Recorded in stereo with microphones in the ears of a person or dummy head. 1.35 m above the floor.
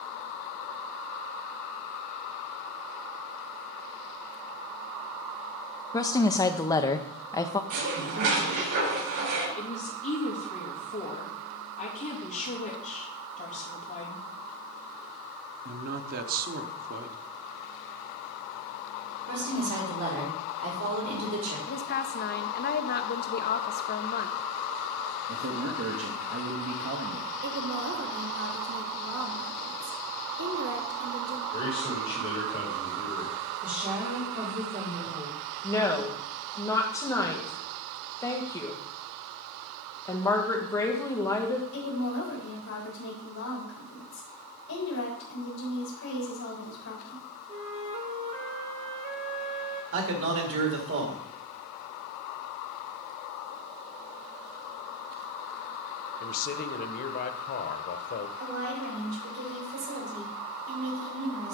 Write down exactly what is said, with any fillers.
Thrusting aside the letter, I thought... It was either three or four. I can't be sure which, Darcy replied. I'm not that sort, quite. Thrusting aside the letter, I followed into the church. It was past nine, and I had not been to the office for a month. If it weren't urgent, I wouldn't be calling you. It would moreover be improper to make the law markets. Indirect and indirect. Very soon she let her come to the mirror. The shadow of the thunderbolt. No, not tonight. Thank you. And Margaret bravely lighted... It would moreover be improper to make the law compliments. Indirect and ingenious praise is all that is proper. I could not endure the phone. They were sitting in a nearby car that felt... A wide range would give you facility in making numerous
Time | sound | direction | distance
5.9 | a woman speaking | 20° left (ahead or behind) | 0.6 m
7.7 | dishes clattering | 85° right | 4.5 m
9.6 | a woman speaking | 35° left (ahead or behind) | 2.5 m
15.7 | a man speaking | 45° right (ahead or behind) | 0.7 m
19.3 | a woman speaking | 85° right | 4 m
21.7 | a woman speaking | 50° left (ahead or behind) | 0.7 m
25.3 | a man speaking | 55° right (ahead or behind) | 0.8 m
27.4 | a woman speaking | 75° right (ahead or behind) | 2 m
31.5 | a man speaking | 25° left (ahead or behind) | 3 m
33.6 | a woman speaking | 45° right (ahead or behind) | 3 m
35.6 | a woman speaking | 15° left (ahead or behind) | 1.3 m
41.7 | a woman speaking | 70° left (ahead or behind) | 3.5 m
47.5 | a flute | 50° right (ahead or behind) | 1.0 m
49.9 | a man speaking | 70° right (ahead or behind) | 1.9 m
56.2 | a man speaking | 55° left (ahead or behind) | 0.8 m
58.4 | a woman speaking | 85° right | 5.5 m